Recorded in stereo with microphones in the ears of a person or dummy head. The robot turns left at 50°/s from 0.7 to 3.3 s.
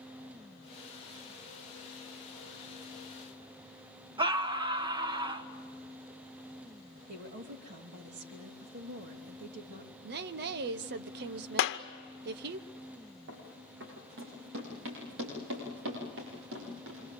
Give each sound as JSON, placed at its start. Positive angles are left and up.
{"t": 4.2, "sound": "a scream", "side_deg": -25, "distance_m": 1.5}
{"t": 7.1, "sound": "a woman speaking", "side_deg": -50, "distance_m": 2.5}
{"t": 10.0, "sound": "a woman speaking", "side_deg": -60, "distance_m": 1.0}
{"t": 11.6, "sound": "a clap", "side_deg": 60, "distance_m": 1.0}
{"t": 13.3, "sound": "running footsteps", "side_deg": -70, "distance_m": 7.5}